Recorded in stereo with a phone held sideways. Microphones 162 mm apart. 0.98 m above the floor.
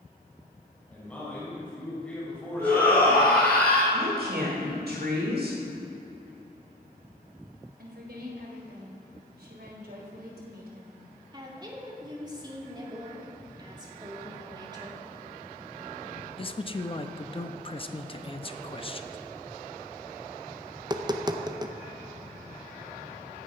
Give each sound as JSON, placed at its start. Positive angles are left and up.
{"t": 0.9, "sound": "a man speaking", "side_deg": 10, "distance_m": 5.5}
{"t": 2.6, "sound": "a shout", "side_deg": 70, "distance_m": 6.0}
{"t": 3.9, "sound": "a woman speaking", "side_deg": -85, "distance_m": 6.0}
{"t": 7.8, "sound": "a woman speaking", "side_deg": -85, "distance_m": 4.0}
{"t": 11.3, "sound": "a woman speaking", "side_deg": -25, "distance_m": 3.0}
{"t": 16.4, "sound": "a man speaking", "side_deg": 35, "distance_m": 0.8}
{"t": 20.8, "sound": "tapping", "side_deg": -25, "distance_m": 0.7}